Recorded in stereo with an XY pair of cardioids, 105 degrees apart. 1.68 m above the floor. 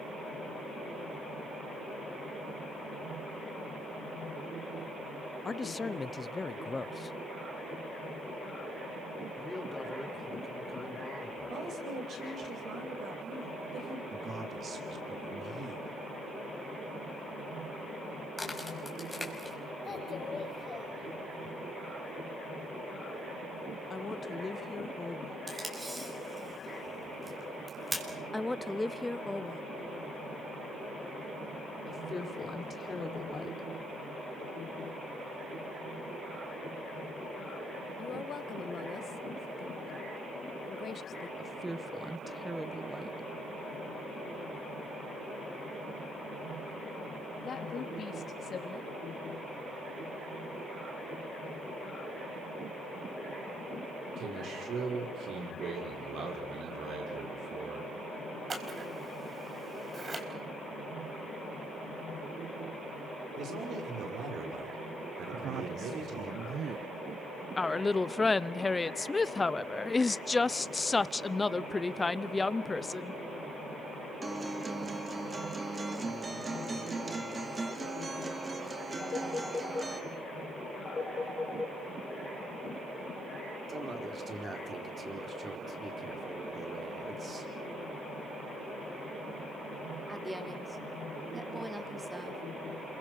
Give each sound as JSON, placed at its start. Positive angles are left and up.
{"t": 5.5, "sound": "a man speaking", "azimuth_deg": 25, "distance_m": 0.7}
{"t": 9.4, "sound": "a man speaking", "azimuth_deg": 10, "distance_m": 5.0}
{"t": 11.5, "sound": "a woman speaking", "azimuth_deg": -55, "distance_m": 8.0}
{"t": 14.1, "sound": "a man speaking", "azimuth_deg": -45, "distance_m": 4.5}
{"t": 18.4, "sound": "a crack", "azimuth_deg": 10, "distance_m": 5.0}
{"t": 19.8, "sound": "a child speaking", "azimuth_deg": 30, "distance_m": 6.5}
{"t": 23.9, "sound": "a woman speaking", "azimuth_deg": 30, "distance_m": 1.3}
{"t": 25.5, "sound": "tape being pulled", "azimuth_deg": -15, "distance_m": 5.0}
{"t": 28.3, "sound": "a woman speaking", "azimuth_deg": 15, "distance_m": 0.6}
{"t": 31.9, "sound": "a woman speaking", "azimuth_deg": 35, "distance_m": 5.0}
{"t": 38.0, "sound": "a woman speaking", "azimuth_deg": 50, "distance_m": 1.3}
{"t": 41.4, "sound": "a woman speaking", "azimuth_deg": -15, "distance_m": 1.2}
{"t": 47.4, "sound": "a woman speaking", "azimuth_deg": 50, "distance_m": 3.5}
{"t": 54.2, "sound": "a man speaking", "azimuth_deg": -65, "distance_m": 6.5}
{"t": 58.5, "sound": "scissors", "azimuth_deg": -30, "distance_m": 4.0}
{"t": 63.4, "sound": "a man speaking", "azimuth_deg": -65, "distance_m": 5.5}
{"t": 65.3, "sound": "a man speaking", "azimuth_deg": -60, "distance_m": 1.4}
{"t": 67.6, "sound": "a woman speaking", "azimuth_deg": 25, "distance_m": 0.7}
{"t": 74.2, "sound": "a guitar", "azimuth_deg": -25, "distance_m": 2.5}
{"t": 79.0, "sound": "a phone ringing", "azimuth_deg": 30, "distance_m": 3.5}
{"t": 83.7, "sound": "a man speaking", "azimuth_deg": -35, "distance_m": 4.0}
{"t": 90.1, "sound": "a woman speaking", "azimuth_deg": -10, "distance_m": 3.0}